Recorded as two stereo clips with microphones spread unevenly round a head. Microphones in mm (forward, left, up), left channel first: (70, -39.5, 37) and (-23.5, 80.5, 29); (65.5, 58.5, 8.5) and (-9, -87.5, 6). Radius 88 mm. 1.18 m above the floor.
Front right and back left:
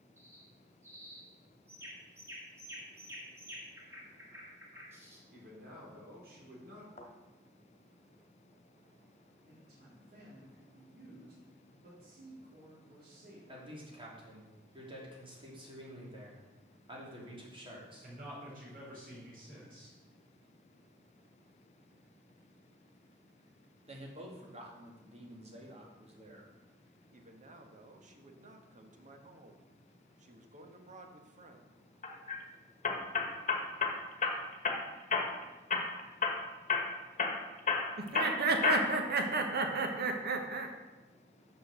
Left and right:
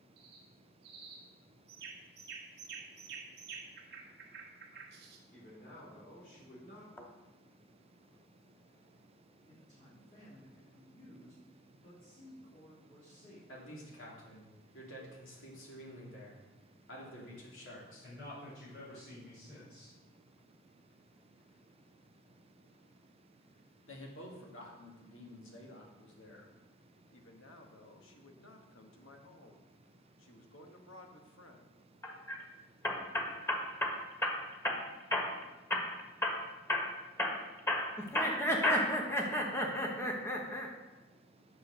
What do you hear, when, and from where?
0.2 s a bird: 155° right, 1.6 m
5.3 s a man speaking: 110° left, 4.5 m
7.0 s a thud: 10° right, 1.6 m
9.5 s a man speaking: 115° left, 3 m
13.5 s a man speaking: 70° left, 3 m
18.0 s a man speaking: 100° left, 4.5 m
23.9 s a man speaking: 80° left, 2 m
27.1 s a man speaking: 85° left, 1.3 m
32.0 s hammering: 10° right, 1.4 m
38.0 s laughter: 140° left, 1.3 m